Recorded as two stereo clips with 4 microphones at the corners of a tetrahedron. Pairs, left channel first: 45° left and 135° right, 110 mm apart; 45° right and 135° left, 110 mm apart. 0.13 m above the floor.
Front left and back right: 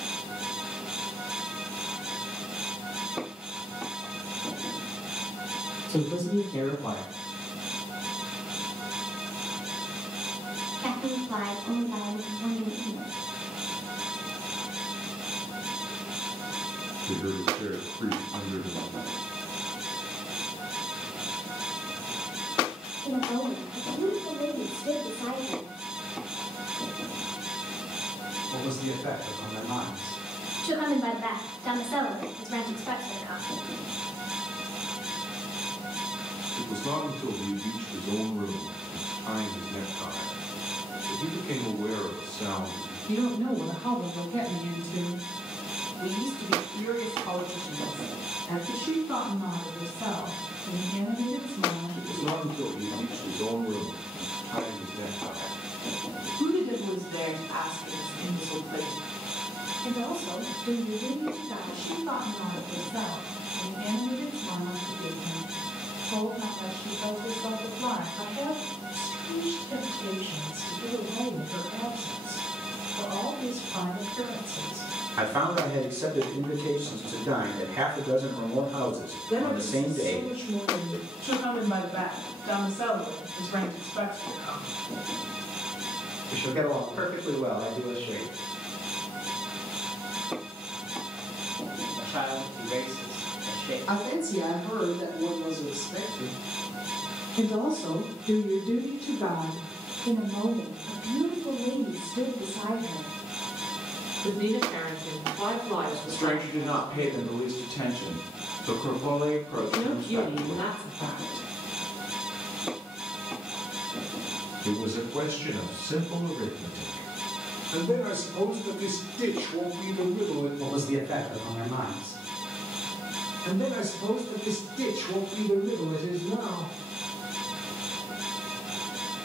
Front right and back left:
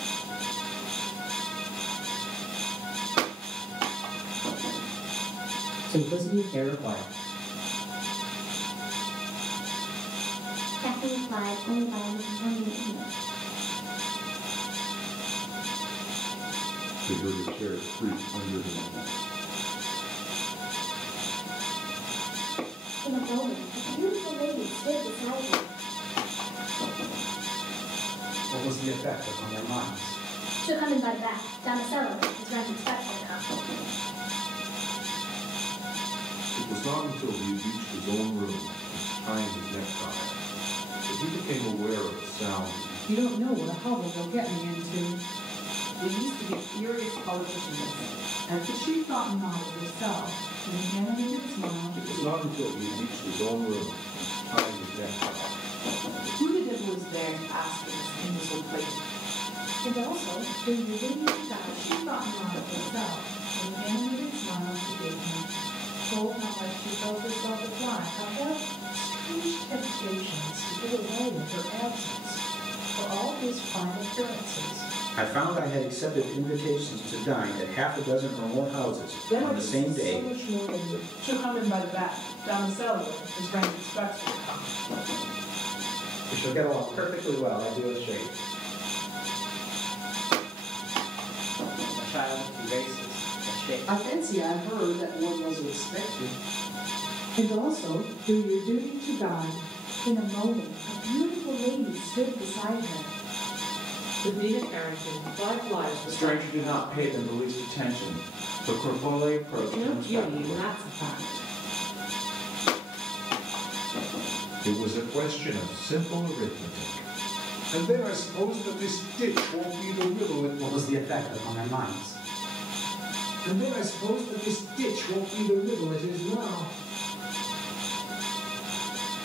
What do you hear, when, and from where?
5.9 s a man speaking: 25° left, 1.1 m
10.8 s a woman speaking: 50° right, 1.1 m
17.1 s a man speaking: 175° right, 1.3 m
23.0 s a woman speaking: 30° right, 1.4 m
28.5 s a man speaking: 125° left, 1.8 m
30.6 s a woman speaking: 40° right, 1.3 m
36.6 s a man speaking: 30° right, 1.1 m
43.1 s a woman speaking: 95° left, 1.9 m
46.0 s a woman speaking: 90° left, 1.1 m
48.7 s a woman speaking: 100° right, 1.7 m
52.0 s a man speaking: 100° left, 1.5 m
56.4 s a woman speaking: 20° right, 1.8 m
59.8 s a woman speaking: 85° right, 1.1 m
61.7 s a woman speaking: 20° right, 1.6 m
68.2 s a woman speaking: 175° left, 1.2 m
75.2 s a man speaking: 125° right, 1.2 m
79.3 s a woman speaking: 10° right, 1.9 m
81.2 s a woman speaking: 15° right, 1.9 m
86.3 s a man speaking: 25° right, 1.2 m
92.0 s a man speaking: 75° right, 1.7 m
93.9 s a woman speaking: 60° left, 1.9 m
97.4 s a woman speaking: 30° right, 1.2 m
100.0 s a woman speaking: 90° right, 1.2 m
104.2 s a woman speaking: 40° right, 1.6 m
106.1 s a woman speaking: 5° left, 1.7 m
109.6 s a woman speaking: 95° left, 1.6 m
114.6 s a man speaking: 150° right, 1.5 m
117.7 s a man speaking: 115° right, 1.1 m
120.6 s a man speaking: 100° right, 1.7 m
123.4 s a man speaking: 45° left, 1.5 m